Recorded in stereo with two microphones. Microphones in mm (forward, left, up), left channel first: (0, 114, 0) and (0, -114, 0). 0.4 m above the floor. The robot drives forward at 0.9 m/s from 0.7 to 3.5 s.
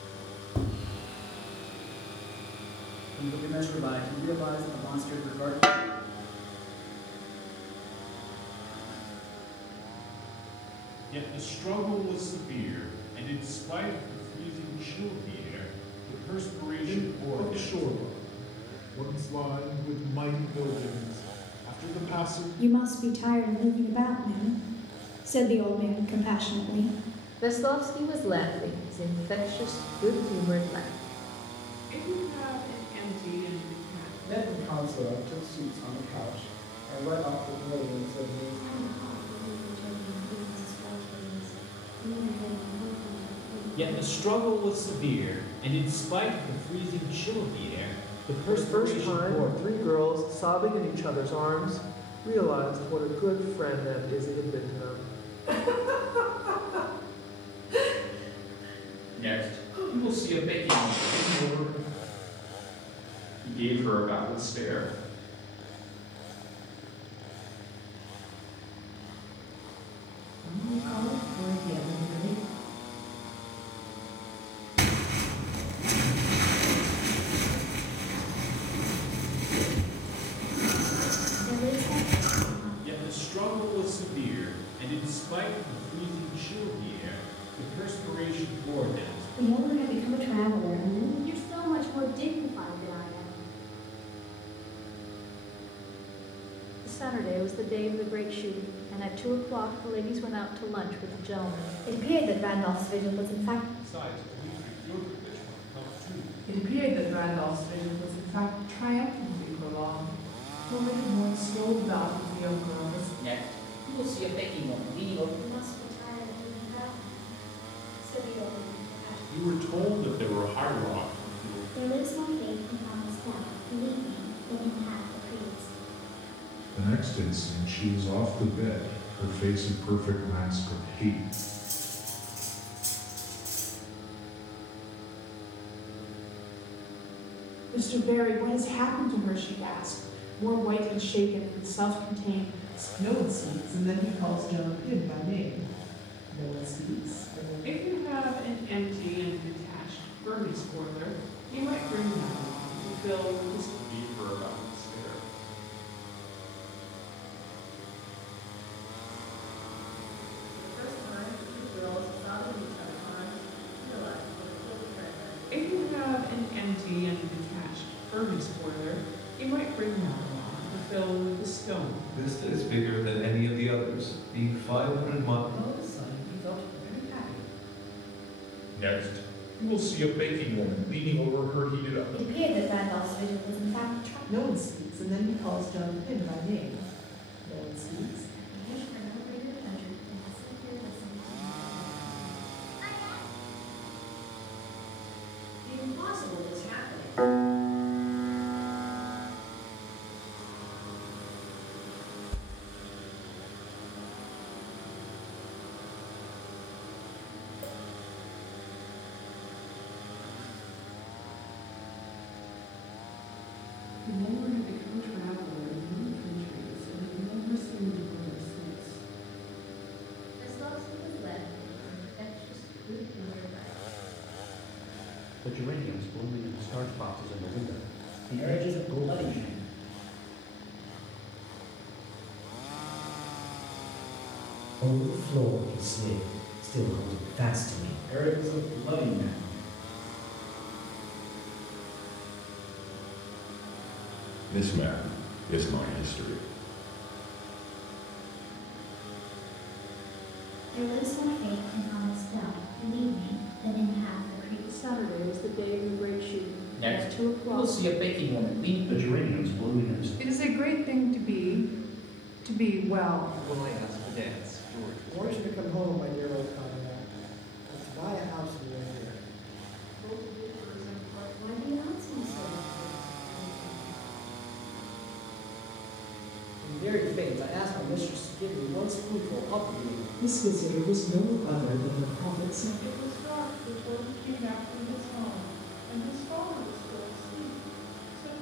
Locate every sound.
0.6 s tapping: 10° right (ahead or behind), 1.6 m
3.2 s a man speaking: 15° left (ahead or behind), 1.2 m
5.6 s a snare drum: 5° right (ahead or behind), 0.7 m
11.1 s a man speaking: centre (ahead or behind), 2 m
16.9 s a man speaking: 30° left (ahead or behind), 0.9 m
22.6 s a woman speaking: 30° left (ahead or behind), 0.9 m
27.4 s a woman speaking: 15° left (ahead or behind), 0.8 m
31.9 s a woman speaking: 40° right (ahead or behind), 3 m
34.2 s a man speaking: 45° right (ahead or behind), 2.5 m
38.6 s a woman speaking: 40° right (ahead or behind), 2 m
43.8 s a man speaking: 25° left (ahead or behind), 1.0 m
48.5 s a woman speaking: 15° left (ahead or behind), 0.8 m
55.5 s a giggle: 20° right (ahead or behind), 3 m
59.2 s a man speaking: 50° right (ahead or behind), 3.5 m
60.7 s a crack: 20° right (ahead or behind), 3.5 m
63.4 s a man speaking: 60° right (ahead or behind), 3.5 m
70.4 s a woman speaking: 20° right (ahead or behind), 2.5 m
74.8 s tearing paper: 45° right (ahead or behind), 0.6 m
81.5 s a woman speaking: 5° right (ahead or behind), 1.4 m
82.8 s a man speaking: 55° right (ahead or behind), 2 m
89.4 s a woman speaking: 10° left (ahead or behind), 2 m
91.2 s a woman speaking: 20° right (ahead or behind), 1.3 m
96.8 s a woman speaking: 5° left (ahead or behind), 0.7 m
101.9 s a woman speaking: 10° left (ahead or behind), 1.0 m
103.8 s a man speaking: 25° right (ahead or behind), 1.7 m
106.5 s a woman speaking: 60° right (ahead or behind), 2.5 m
113.2 s a man speaking: 55° right (ahead or behind), 3 m
115.3 s a woman speaking: 55° right (ahead or behind), 2.5 m
119.3 s a man speaking: 30° right (ahead or behind), 1.1 m
121.7 s a woman speaking: 15° left (ahead or behind), 1.2 m
126.8 s a man speaking: 20° left (ahead or behind), 1.3 m
131.3 s cutlery clinking: 10° right (ahead or behind), 0.7 m
137.7 s a woman speaking: 25° left (ahead or behind), 1.4 m
143.0 s a woman speaking: 35° right (ahead or behind), 3 m
147.6 s a woman speaking: 55° right (ahead or behind), 3.5 m
153.8 s a man speaking: 20° right (ahead or behind), 1.4 m
160.6 s a woman speaking: 65° right (ahead or behind), 3 m
165.5 s a woman speaking: 45° right (ahead or behind), 1.6 m
172.2 s a man speaking: 40° right (ahead or behind), 2.5 m
175.5 s a man speaking: 45° right (ahead or behind), 2 m
178.8 s a man speaking: 45° left (ahead or behind), 1.7 m
182.1 s a woman speaking: 25° left (ahead or behind), 2 m
184.3 s a woman speaking: 10° right (ahead or behind), 1.0 m
188.3 s a woman speaking: 35° right (ahead or behind), 3 m
192.8 s a child speaking: 70° left (ahead or behind), 1.0 m
195.7 s a woman speaking: 75° right (ahead or behind), 2.5 m
197.2 s a piano: centre (ahead or behind), 1.0 m
202.3 s a whoosh: 25° right (ahead or behind), 0.5 m
207.6 s a clink: 45° right (ahead or behind), 1.4 m
214.1 s a woman speaking: 70° right (ahead or behind), 2.5 m
220.4 s a woman speaking: 40° right (ahead or behind), 3 m
225.4 s a man speaking: 15° left (ahead or behind), 1.1 m
228.4 s a man speaking: 50° left (ahead or behind), 1.4 m
234.8 s a man speaking: 25° right (ahead or behind), 1.7 m
238.1 s a man speaking: 65° right (ahead or behind), 3 m
244.5 s a man speaking: 35° left (ahead or behind), 1.0 m
250.7 s a woman speaking: 50° right (ahead or behind), 2.5 m
254.7 s a woman speaking: 20° left (ahead or behind), 0.8 m
256.8 s a man speaking: 20° right (ahead or behind), 1.4 m
258.9 s a man speaking: 25° right (ahead or behind), 3 m
260.2 s a woman speaking: 40° right (ahead or behind), 1.1 m
263.4 s a woman speaking: 40° right (ahead or behind), 1.0 m
265.1 s a man speaking: 30° right (ahead or behind), 1.0 m
270.0 s a woman speaking: 10° right (ahead or behind), 3 m
271.4 s a woman speaking: 30° left (ahead or behind), 1.6 m
276.6 s a man speaking: 30° right (ahead or behind), 1.4 m
280.2 s a woman speaking: 25° right (ahead or behind), 3.5 m
282.8 s a woman speaking: 45° right (ahead or behind), 1.8 m